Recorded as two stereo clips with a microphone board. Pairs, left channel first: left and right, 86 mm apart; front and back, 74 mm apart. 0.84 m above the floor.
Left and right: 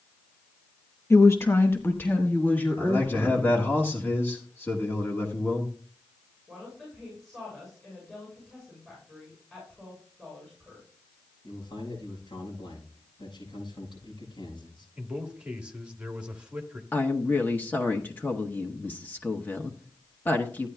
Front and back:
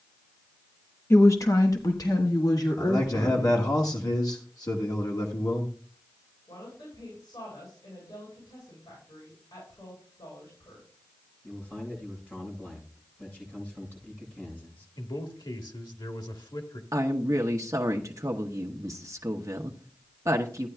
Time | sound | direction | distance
1.1 | a woman speaking | 45° left | 0.7 m
2.8 | a man speaking | 30° left | 1.4 m
6.5 | a woman speaking | 5° left | 8 m
11.4 | a man speaking | 65° left | 6.5 m
15.0 | a man speaking | 15° right | 1.6 m
16.9 | a woman speaking | 150° left | 0.9 m